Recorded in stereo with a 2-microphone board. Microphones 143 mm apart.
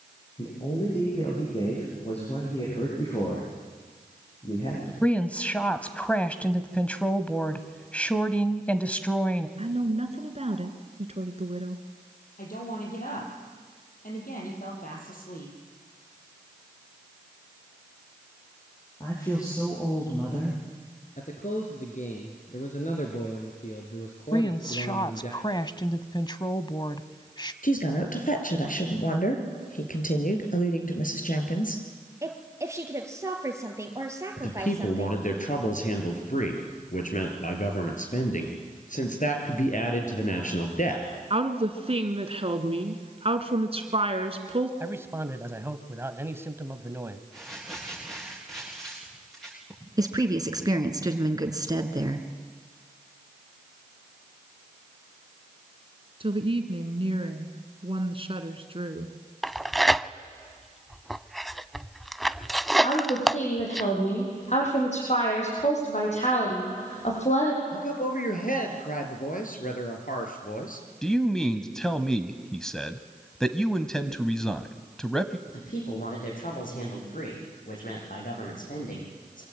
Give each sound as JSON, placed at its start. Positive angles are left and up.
{"t": 0.4, "sound": "a man speaking", "side_deg": 45, "distance_m": 8.0}
{"t": 5.0, "sound": "a woman speaking", "side_deg": 10, "distance_m": 1.3}
{"t": 9.6, "sound": "a woman speaking", "side_deg": -45, "distance_m": 3.0}
{"t": 12.4, "sound": "a woman speaking", "side_deg": 80, "distance_m": 8.5}
{"t": 19.0, "sound": "a woman speaking", "side_deg": 25, "distance_m": 6.5}
{"t": 21.2, "sound": "a man speaking", "side_deg": 60, "distance_m": 3.5}
{"t": 24.3, "sound": "a woman speaking", "side_deg": 30, "distance_m": 1.1}
{"t": 27.6, "sound": "a woman speaking", "side_deg": 70, "distance_m": 4.5}
{"t": 32.2, "sound": "a woman speaking", "side_deg": -20, "distance_m": 4.0}
{"t": 34.4, "sound": "a man speaking", "side_deg": 65, "distance_m": 4.0}
{"t": 41.3, "sound": "a woman speaking", "side_deg": -45, "distance_m": 2.5}
{"t": 44.8, "sound": "a man speaking", "side_deg": -20, "distance_m": 1.4}
{"t": 47.3, "sound": "crumpling", "side_deg": 0, "distance_m": 9.5}
{"t": 50.0, "sound": "a woman speaking", "side_deg": -25, "distance_m": 2.5}
{"t": 56.2, "sound": "a woman speaking", "side_deg": -40, "distance_m": 2.0}
{"t": 59.4, "sound": "tearing paper", "side_deg": 0, "distance_m": 0.5}
{"t": 62.8, "sound": "a woman speaking", "side_deg": 55, "distance_m": 7.5}
{"t": 67.7, "sound": "a man speaking", "side_deg": 70, "distance_m": 5.0}
{"t": 71.0, "sound": "a man speaking", "side_deg": 5, "distance_m": 1.1}
{"t": 75.5, "sound": "a man speaking", "side_deg": 70, "distance_m": 9.5}